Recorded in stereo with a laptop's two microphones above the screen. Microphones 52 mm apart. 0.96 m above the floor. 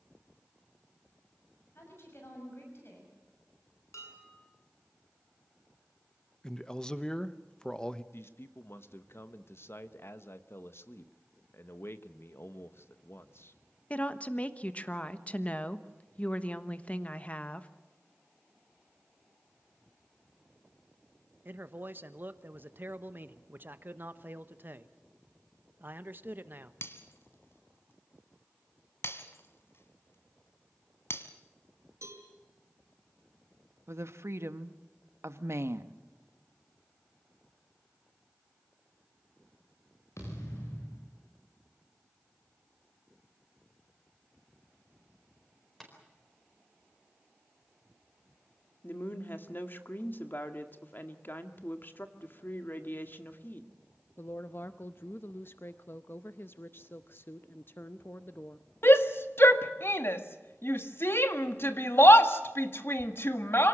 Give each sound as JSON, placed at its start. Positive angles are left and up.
{"t": 1.8, "sound": "a woman speaking", "side_deg": 55, "distance_m": 6.5}
{"t": 3.9, "sound": "dishes clattering", "side_deg": 80, "distance_m": 7.5}
{"t": 6.4, "sound": "a man speaking", "side_deg": 15, "distance_m": 1.0}
{"t": 8.1, "sound": "a man speaking", "side_deg": 55, "distance_m": 1.1}
{"t": 13.9, "sound": "a woman speaking", "side_deg": 30, "distance_m": 1.2}
{"t": 21.4, "sound": "a man speaking", "side_deg": -40, "distance_m": 1.1}
{"t": 26.8, "sound": "breaking glass", "side_deg": 60, "distance_m": 1.8}
{"t": 32.0, "sound": "a cowbell", "side_deg": -85, "distance_m": 4.5}
{"t": 33.9, "sound": "a woman speaking", "side_deg": -65, "distance_m": 0.9}
{"t": 40.2, "sound": "a thud", "side_deg": 75, "distance_m": 8.0}
{"t": 45.8, "sound": "tapping", "side_deg": 5, "distance_m": 4.0}
{"t": 48.8, "sound": "a woman speaking", "side_deg": 45, "distance_m": 1.9}
{"t": 54.2, "sound": "a woman speaking", "side_deg": 50, "distance_m": 0.7}
{"t": 58.8, "sound": "a shout", "side_deg": 55, "distance_m": 1.8}